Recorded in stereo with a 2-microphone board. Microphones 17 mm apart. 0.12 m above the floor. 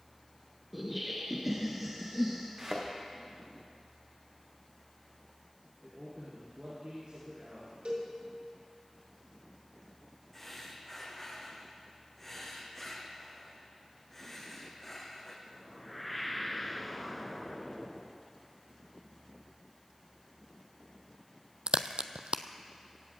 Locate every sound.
0.7 s laughter: 5° right (ahead or behind), 1.8 m; by 2.4 s 25° right (ahead or behind), 3 m
2.6 s a thud: 45° right (ahead or behind), 3.5 m
5.8 s a man speaking: 75° right (ahead or behind), 7.5 m
7.8 s a cowbell: 85° right, 5 m
10.3 s breathing: 20° left (ahead or behind), 2.5 m
15.5 s a whoosh: 5° left (ahead or behind), 1.2 m
21.7 s a crack: 80° right, 0.6 m